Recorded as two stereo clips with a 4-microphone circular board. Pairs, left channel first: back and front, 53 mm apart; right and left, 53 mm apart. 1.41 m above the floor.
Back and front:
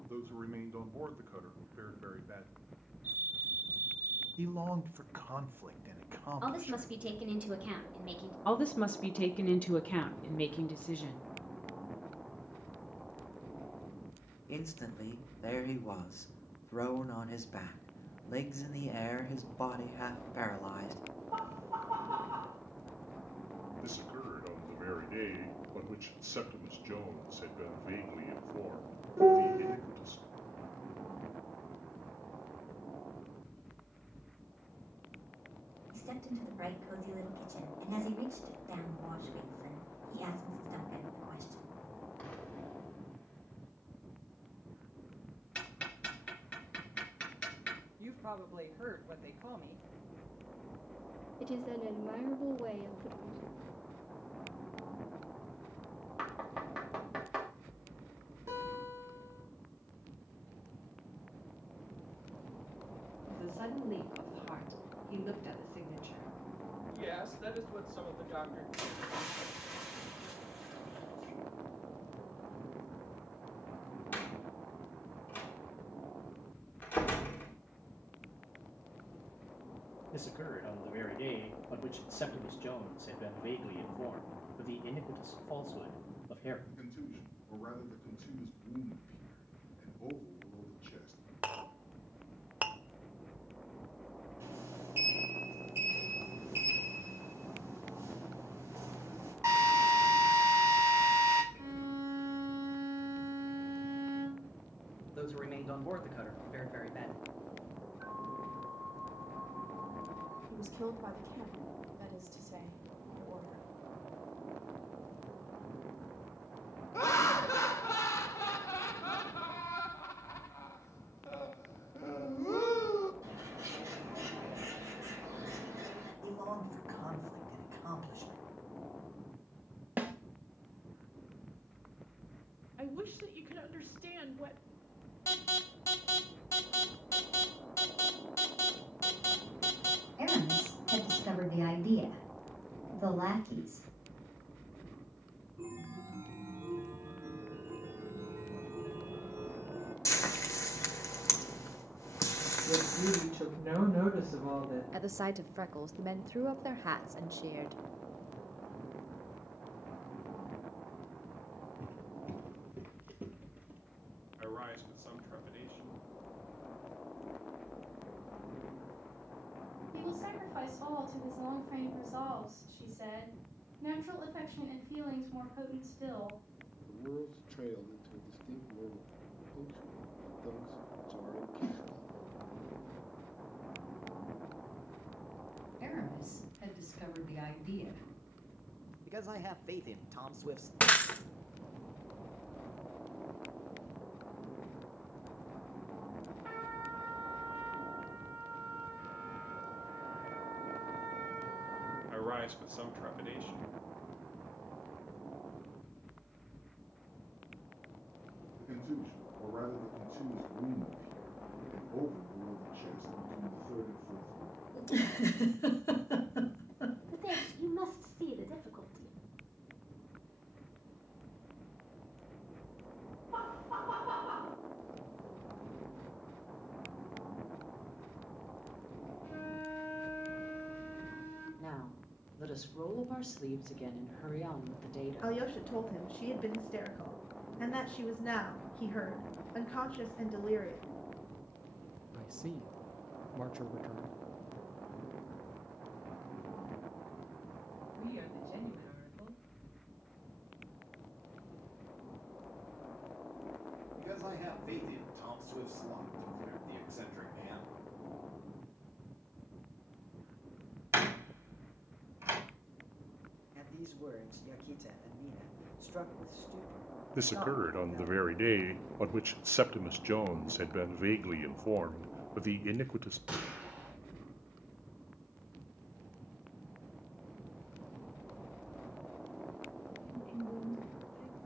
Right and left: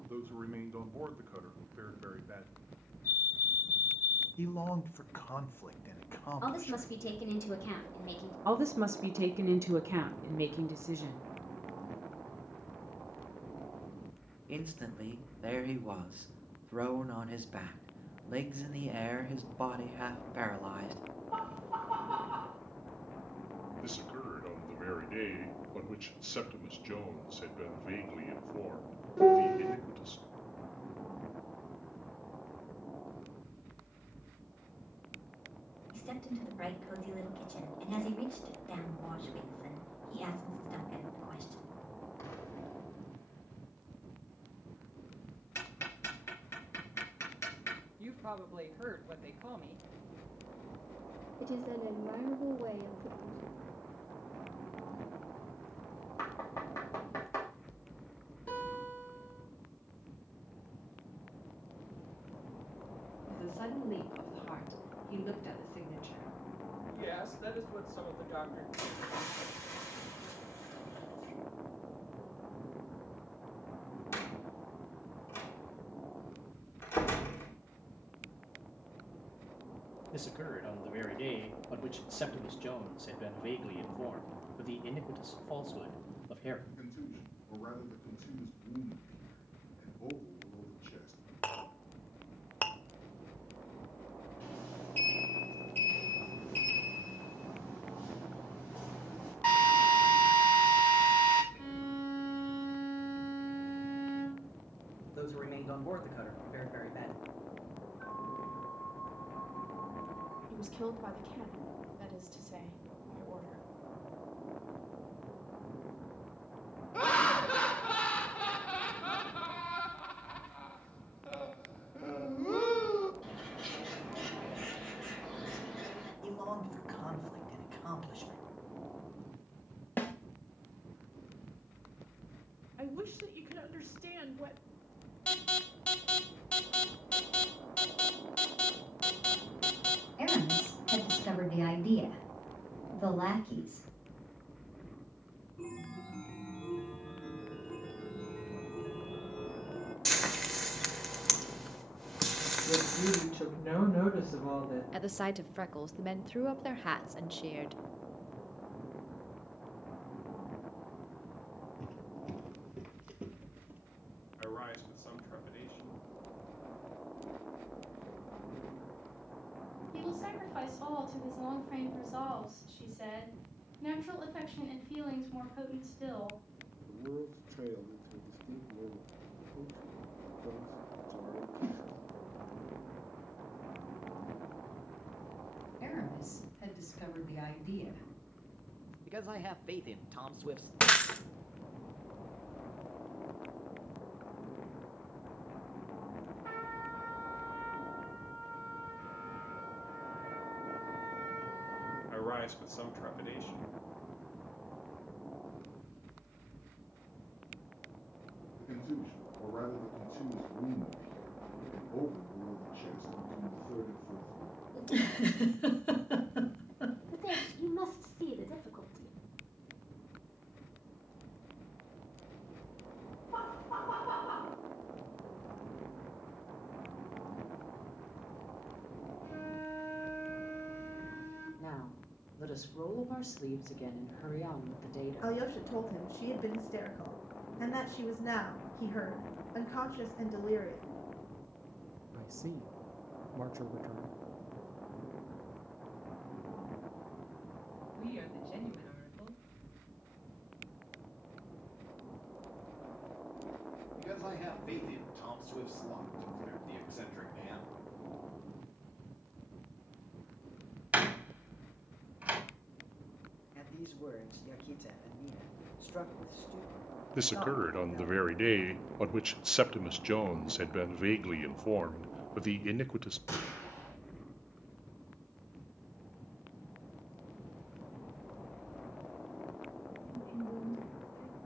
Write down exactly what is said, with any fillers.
Those who remained on board the cutter fared very badly. He longed for conflict and accomplishment. All this must be taken into account in making All this must be taken into account in making decision. Instantly, there he was, thrown on his back, legs in the air, his body half paralyzed. This occurred on the very day on which Septimus Jones had been vaguely informed of the iniquitous. He stepped into the bright, cozy little kitchen, and as he reached down the wash basin, he asked Missus Duncan a question. You've probably heard what they call me. It is an admirable way of living. With a sudden leap of the heart, he looked at the signature. Yes, that is what some of the doctors do. This occurred on the very day on which Septimus Jones had been vaguely informed of the iniquitous falsehood of Herod. Contusion, or rather the contused wound appeared, an oval below the chest. Those who remained on board the cutter fared very badly. He was killed by the captain, that is to say, under order. He longed for conflict and accomplishment. I wish that you could understand what... Aramis had discovered the idea. The lackeys. But Judy took no notice of all this. At the sight of Freckles, the men threw up their hats and cheered. I rise with some trepidation. He will sacrifice all to his long-framed resolves, she said. Natural affection and feelings more potent still. The world's trailed into a distinct world, punctuated by dunks and jarring kisses. Aramis had discovered the idea. Because I have faith in Tom Swift's... I rise with some trepidation. The contusion, or rather the contused wound appeared, an oval below the chest between the third and fourth rib. But then, you must see the difficulty. Now, let us roll up our sleeves again and hurry on with the data. Alyosha told him she had been hysterical, and that she was now, he heard, unconscious and delirious. I see, Marcher returned. We are the genuine article. Because I have faith in Tom Swift's luck, declared the eccentric man. At these words, Yaquita and Nina, struck with stupor. This occurred on the very day on which Septimus Jones had been vaguely informed of the iniquitous... Thinking wound, big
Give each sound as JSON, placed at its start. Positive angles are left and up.
{"t": 0.1, "sound": "a man speaking", "azimuth_deg": 45, "distance_m": 1.3}
{"t": 3.0, "sound": "a fire alarm", "azimuth_deg": -55, "distance_m": 7.0}
{"t": 4.4, "sound": "a man speaking", "azimuth_deg": -45, "distance_m": 0.8}
{"t": 6.4, "sound": "a woman speaking", "azimuth_deg": -65, "distance_m": 2.5}
{"t": 8.4, "sound": "a woman speaking", "azimuth_deg": 120, "distance_m": 0.7}
{"t": 14.5, "sound": "a man speaking", "azimuth_deg": 150, "distance_m": 1.0}
{"t": 21.3, "sound": "laughter", "azimuth_deg": 25, "distance_m": 1.9}
{"t": 23.8, "sound": "a man speaking", "azimuth_deg": -10, "distance_m": 1.7}
{"t": 29.2, "sound": "a piano", "azimuth_deg": 10, "distance_m": 0.9}
{"t": 35.9, "sound": "a woman speaking", "azimuth_deg": -20, "distance_m": 5.0}
{"t": 42.2, "sound": "an explosion", "azimuth_deg": -110, "distance_m": 3.0}
{"t": 45.5, "sound": "ticking", "azimuth_deg": -110, "distance_m": 3.5}
{"t": 48.0, "sound": "a woman speaking", "azimuth_deg": 35, "distance_m": 1.3}
{"t": 51.4, "sound": "a woman speaking", "azimuth_deg": 80, "distance_m": 0.7}
{"t": 56.2, "sound": "knocking", "azimuth_deg": -80, "distance_m": 3.0}
{"t": 58.5, "sound": "a guitar", "azimuth_deg": -30, "distance_m": 3.5}
{"t": 63.3, "sound": "a woman speaking", "azimuth_deg": -45, "distance_m": 3.5}
{"t": 66.9, "sound": "a woman speaking", "azimuth_deg": -70, "distance_m": 3.0}
{"t": 68.7, "sound": "a splash", "azimuth_deg": -80, "distance_m": 3.5}
{"t": 74.1, "sound": "a door slam", "azimuth_deg": -120, "distance_m": 3.5}
{"t": 80.1, "sound": "a man speaking", "azimuth_deg": -140, "distance_m": 1.2}
{"t": 86.7, "sound": "a man speaking", "azimuth_deg": -115, "distance_m": 3.5}
{"t": 91.4, "sound": "a clink", "azimuth_deg": -45, "distance_m": 0.7}
{"t": 94.4, "sound": "a sliding door", "azimuth_deg": -35, "distance_m": 5.5}
{"t": 99.4, "sound": "a drill", "azimuth_deg": -25, "distance_m": 5.0}
{"t": 101.5, "sound": "a violin", "azimuth_deg": -25, "distance_m": 5.5}
{"t": 105.2, "sound": "a man speaking", "azimuth_deg": -110, "distance_m": 2.0}
{"t": 108.0, "sound": "a flute", "azimuth_deg": -45, "distance_m": 7.0}
{"t": 110.5, "sound": "a woman speaking", "azimuth_deg": 15, "distance_m": 2.0}
{"t": 116.9, "sound": "laughter", "azimuth_deg": -155, "distance_m": 1.3}
{"t": 123.2, "sound": "a bird", "azimuth_deg": -15, "distance_m": 6.5}
{"t": 126.2, "sound": "a man speaking", "azimuth_deg": -5, "distance_m": 4.5}
{"t": 130.0, "sound": "a snare drum", "azimuth_deg": -45, "distance_m": 1.1}
{"t": 132.8, "sound": "a woman speaking", "azimuth_deg": 50, "distance_m": 1.4}
{"t": 135.3, "sound": "an alarm", "azimuth_deg": -155, "distance_m": 1.9}
{"t": 140.2, "sound": "a woman speaking", "azimuth_deg": -30, "distance_m": 5.5}
{"t": 145.6, "sound": "a chime", "azimuth_deg": -15, "distance_m": 0.8}
{"t": 150.1, "sound": "frying", "azimuth_deg": -170, "distance_m": 1.5}
{"t": 152.7, "sound": "a woman speaking", "azimuth_deg": -35, "distance_m": 2.0}
{"t": 154.9, "sound": "a woman speaking", "azimuth_deg": 5, "distance_m": 0.5}
{"t": 161.8, "sound": "footsteps", "azimuth_deg": -10, "distance_m": 1.9}
{"t": 164.4, "sound": "a man speaking", "azimuth_deg": -50, "distance_m": 2.5}
{"t": 169.9, "sound": "a woman speaking", "azimuth_deg": 10, "distance_m": 3.5}
{"t": 176.9, "sound": "a man speaking", "azimuth_deg": 110, "distance_m": 1.5}
{"t": 181.6, "sound": "a whoosh", "azimuth_deg": 140, "distance_m": 1.3}
{"t": 185.8, "sound": "a woman speaking", "azimuth_deg": -65, "distance_m": 6.0}
{"t": 189.1, "sound": "a man speaking", "azimuth_deg": 30, "distance_m": 0.6}
{"t": 190.8, "sound": "breaking glass", "azimuth_deg": -140, "distance_m": 0.7}
{"t": 196.4, "sound": "a trumpet", "azimuth_deg": -70, "distance_m": 5.0}
{"t": 202.1, "sound": "a man speaking", "azimuth_deg": -60, "distance_m": 1.6}
{"t": 208.6, "sound": "a man speaking", "azimuth_deg": -45, "distance_m": 2.5}
{"t": 214.7, "sound": "a giggle", "azimuth_deg": -150, "distance_m": 1.7}
{"t": 217.1, "sound": "a woman speaking", "azimuth_deg": -50, "distance_m": 7.0}
{"t": 223.3, "sound": "laughter", "azimuth_deg": -65, "distance_m": 3.0}
{"t": 229.2, "sound": "a flute", "azimuth_deg": -120, "distance_m": 4.0}
{"t": 231.6, "sound": "a woman speaking", "azimuth_deg": -105, "distance_m": 3.0}
{"t": 235.2, "sound": "a woman speaking", "azimuth_deg": -115, "distance_m": 1.5}
{"t": 242.1, "sound": "a man speaking", "azimuth_deg": 75, "distance_m": 0.5}
{"t": 247.9, "sound": "a woman speaking", "azimuth_deg": -20, "distance_m": 5.5}
{"t": 254.0, "sound": "a man speaking", "azimuth_deg": -30, "distance_m": 4.0}
{"t": 260.9, "sound": "a door slam", "azimuth_deg": 30, "distance_m": 2.5}
{"t": 263.6, "sound": "a man speaking", "azimuth_deg": -35, "distance_m": 1.9}
{"t": 267.1, "sound": "a man speaking", "azimuth_deg": 15, "distance_m": 0.5}
{"t": 273.3, "sound": "a gunshot", "azimuth_deg": -65, "distance_m": 4.0}
{"t": 280.1, "sound": "a woman speaking", "azimuth_deg": -100, "distance_m": 4.0}